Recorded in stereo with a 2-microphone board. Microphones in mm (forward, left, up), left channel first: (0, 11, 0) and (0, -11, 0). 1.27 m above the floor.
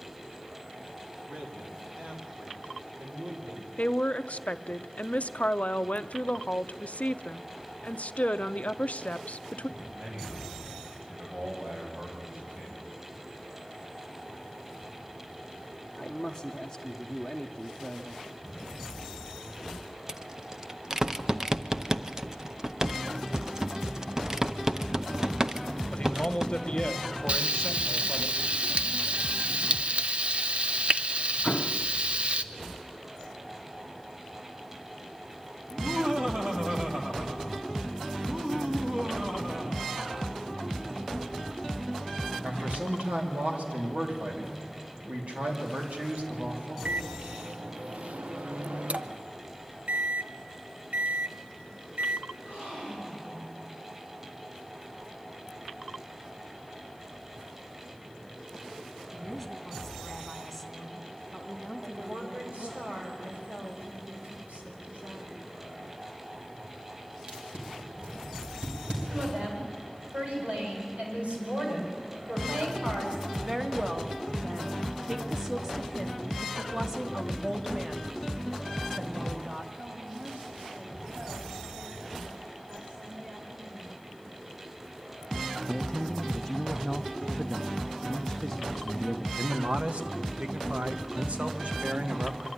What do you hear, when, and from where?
1.3 s a man speaking: 80° right, 3 m; by 3.7 s 60° right (ahead or behind), 4.5 m
3.8 s a woman speaking: 85° left, 0.5 m
9.8 s a man speaking: 75° right (ahead or behind), 7 m
16.0 s a man speaking: 5° left (ahead or behind), 0.9 m
20.1 s a rattle: 25° right (ahead or behind), 0.7 m
25.9 s a man speaking: 45° left (ahead or behind), 1.3 m
27.3 s frying: 60° right (ahead or behind), 0.6 m
31.4 s an explosion: 70° left (ahead or behind), 0.6 m
35.7 s laughter: 45° right (ahead or behind), 2.5 m
42.4 s a man speaking: 80° right, 3 m
46.9 s a microwave: 70° right (ahead or behind), 0.6 m
52.3 s a gasp: 75° right (ahead or behind), 9 m
59.1 s a woman speaking: 5° right (ahead or behind), 3 m
61.8 s a woman speaking: 85° right, 5.5 m
67.3 s tape being pulled: 55° right (ahead or behind), 4 m
69.1 s a woman speaking: 75° right (ahead or behind), 7 m
73.4 s a woman speaking: 20° right (ahead or behind), 1.5 m
79.7 s a woman speaking: 70° right (ahead or behind), 3 m
85.7 s a man speaking: 5° right (ahead or behind), 0.7 m
89.4 s a man speaking: 65° right (ahead or behind), 1.2 m